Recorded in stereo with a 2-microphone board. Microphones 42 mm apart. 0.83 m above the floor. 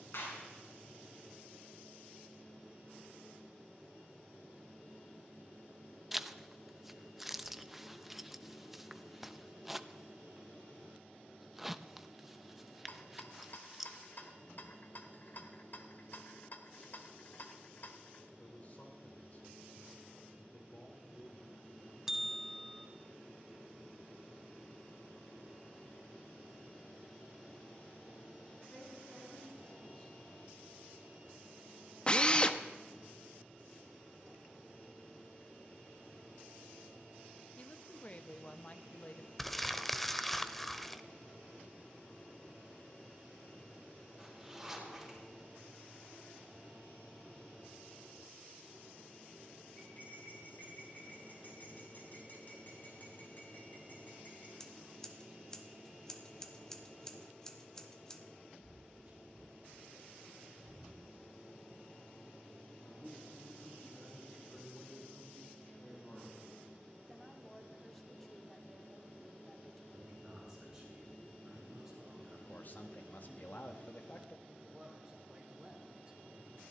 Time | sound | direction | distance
0.1 | a clap | 85° left | 6.5 m
6.1 | a zipper | 5° right (ahead or behind) | 0.5 m
12.9 | a rattle | 45° left (ahead or behind) | 1.3 m
18.4 | a man speaking | 45° left (ahead or behind) | 3 m
22.1 | a bell | 10° right (ahead or behind) | 0.8 m
28.7 | a woman speaking | 25° left (ahead or behind) | 7 m
32.1 | a drill | 25° left (ahead or behind) | 0.8 m
37.6 | a woman speaking | 35° left (ahead or behind) | 0.6 m
39.4 | crumpling | centre (ahead or behind) | 0.7 m
44.2 | a zipper | 10° right (ahead or behind) | 4 m
49.8 | cutlery clinking | 50° left (ahead or behind) | 4.5 m
54.6 | scissors | 15° left (ahead or behind) | 1.3 m
58.6 | footsteps | 20° right (ahead or behind) | 5.5 m
62.8 | a man speaking | 50° left (ahead or behind) | 6.5 m
67.1 | a woman speaking | 5° left (ahead or behind) | 2 m
69.9 | a man speaking | 10° right (ahead or behind) | 8.5 m
72.3 | a man speaking | 55° left (ahead or behind) | 1.5 m
74.5 | a man speaking | 25° right (ahead or behind) | 2.5 m